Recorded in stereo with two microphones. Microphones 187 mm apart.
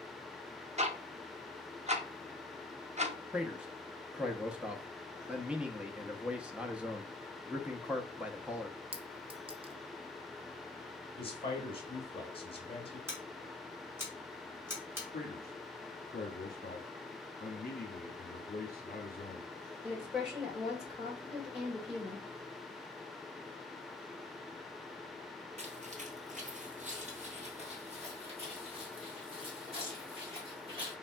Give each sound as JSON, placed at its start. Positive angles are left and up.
{"t": 0.8, "sound": "ticking", "side_deg": -40, "distance_m": 0.5}
{"t": 3.3, "sound": "a man speaking", "side_deg": -5, "distance_m": 0.5}
{"t": 8.9, "sound": "a clink", "side_deg": -30, "distance_m": 0.5}
{"t": 11.2, "sound": "a man speaking", "side_deg": 30, "distance_m": 1.0}
{"t": 13.1, "sound": "scissors", "side_deg": -10, "distance_m": 1.6}
{"t": 15.1, "sound": "a man speaking", "side_deg": 45, "distance_m": 0.8}
{"t": 19.8, "sound": "a woman speaking", "side_deg": -5, "distance_m": 2.5}
{"t": 25.6, "sound": "footsteps", "side_deg": -35, "distance_m": 0.7}